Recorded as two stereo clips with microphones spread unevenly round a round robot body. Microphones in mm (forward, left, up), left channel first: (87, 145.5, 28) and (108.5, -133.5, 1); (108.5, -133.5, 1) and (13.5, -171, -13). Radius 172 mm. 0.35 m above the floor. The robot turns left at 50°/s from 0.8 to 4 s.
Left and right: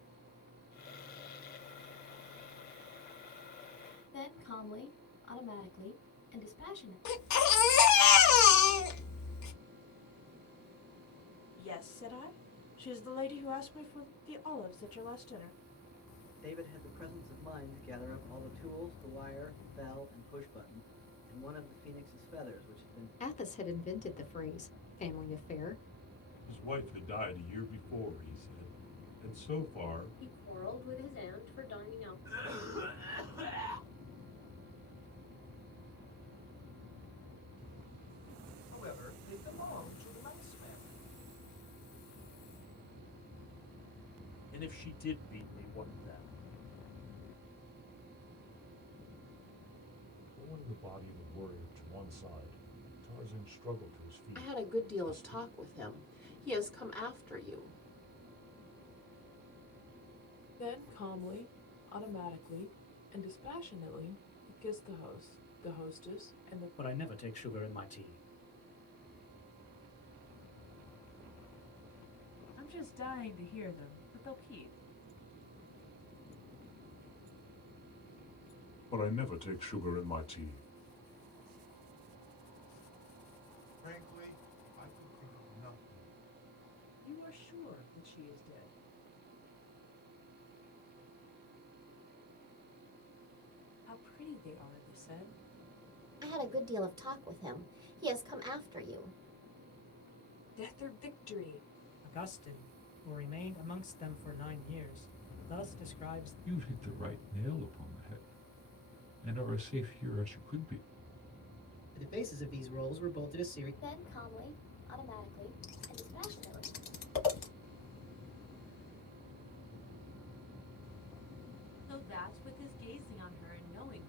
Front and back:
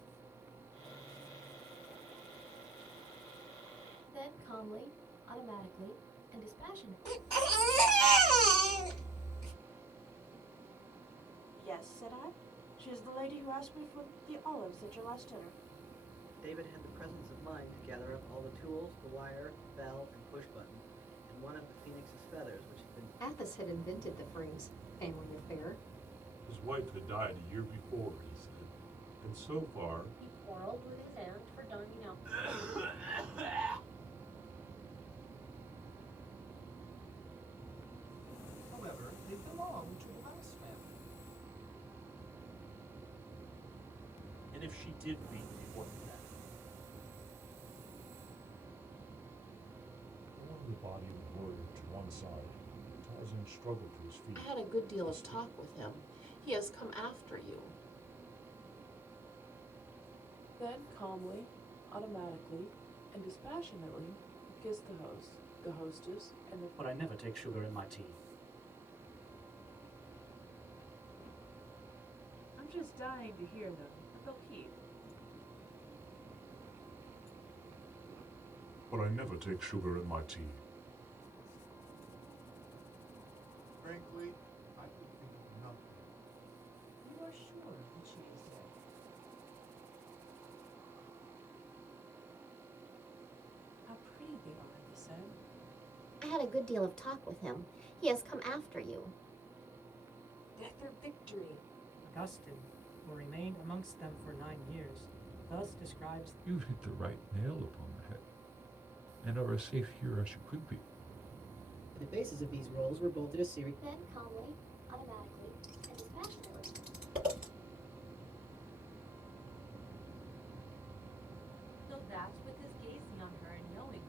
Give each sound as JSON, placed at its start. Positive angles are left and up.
{"t": 4.1, "sound": "a woman speaking", "azimuth_deg": 140, "distance_m": 1.9}
{"t": 7.0, "sound": "a baby crying", "azimuth_deg": 95, "distance_m": 0.8}
{"t": 11.6, "sound": "a woman speaking", "azimuth_deg": 90, "distance_m": 1.9}
{"t": 16.4, "sound": "a man speaking", "azimuth_deg": -165, "distance_m": 0.8}
{"t": 23.2, "sound": "a woman speaking", "azimuth_deg": 50, "distance_m": 0.9}
{"t": 26.5, "sound": "a man speaking", "azimuth_deg": 160, "distance_m": 1.2}
{"t": 30.2, "sound": "a woman speaking", "azimuth_deg": 130, "distance_m": 1.8}
{"t": 32.2, "sound": "a cough", "azimuth_deg": -135, "distance_m": 0.8}
{"t": 38.7, "sound": "a man speaking", "azimuth_deg": 105, "distance_m": 1.9}
{"t": 44.5, "sound": "a man speaking", "azimuth_deg": 140, "distance_m": 1.1}
{"t": 50.4, "sound": "a man speaking", "azimuth_deg": -155, "distance_m": 1.1}
{"t": 54.4, "sound": "a woman speaking", "azimuth_deg": 0, "distance_m": 0.9}
{"t": 60.6, "sound": "a woman speaking", "azimuth_deg": 75, "distance_m": 1.4}
{"t": 66.8, "sound": "a man speaking", "azimuth_deg": 105, "distance_m": 0.8}
{"t": 72.6, "sound": "a woman speaking", "azimuth_deg": 85, "distance_m": 1.7}
{"t": 78.9, "sound": "a man speaking", "azimuth_deg": 145, "distance_m": 0.8}
{"t": 83.8, "sound": "a man speaking", "azimuth_deg": 145, "distance_m": 1.8}
{"t": 87.0, "sound": "a woman speaking", "azimuth_deg": 115, "distance_m": 1.9}
{"t": 93.9, "sound": "a woman speaking", "azimuth_deg": 125, "distance_m": 1.3}
{"t": 96.2, "sound": "a woman speaking", "azimuth_deg": -70, "distance_m": 0.8}
{"t": 100.6, "sound": "a woman speaking", "azimuth_deg": 85, "distance_m": 1.9}
{"t": 102.0, "sound": "a man speaking", "azimuth_deg": 100, "distance_m": 0.8}
{"t": 106.5, "sound": "a man speaking", "azimuth_deg": -100, "distance_m": 1.3}
{"t": 112.0, "sound": "a man speaking", "azimuth_deg": 150, "distance_m": 1.7}
{"t": 113.8, "sound": "a woman speaking", "azimuth_deg": 135, "distance_m": 1.7}
{"t": 115.6, "sound": "scissors", "azimuth_deg": 130, "distance_m": 0.7}
{"t": 121.9, "sound": "a woman speaking", "azimuth_deg": 140, "distance_m": 1.9}